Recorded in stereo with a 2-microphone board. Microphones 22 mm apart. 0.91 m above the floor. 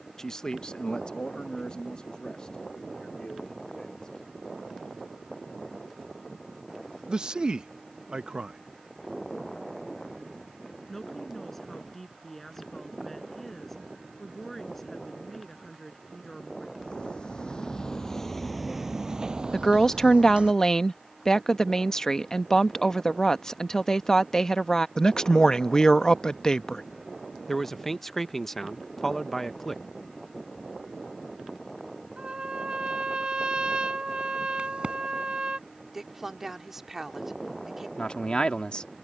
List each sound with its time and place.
0.2 s a man speaking: 25° left (ahead or behind); by 5.3 s 40° left (ahead or behind)
7.1 s a man speaking: 45° right (ahead or behind)
10.9 s a woman speaking: 15° left (ahead or behind)
16.8 s footsteps: 55° left (ahead or behind); by 20.5 s 65° right (ahead or behind)
19.5 s a woman speaking: 25° left (ahead or behind)
25.0 s a man speaking: 35° left (ahead or behind)
27.5 s a man speaking: 15° left (ahead or behind)
32.2 s a trumpet: 60° right (ahead or behind)
34.6 s a crack: 65° right (ahead or behind)
35.9 s a woman speaking: 15° right (ahead or behind)
38.0 s a man speaking: 55° left (ahead or behind)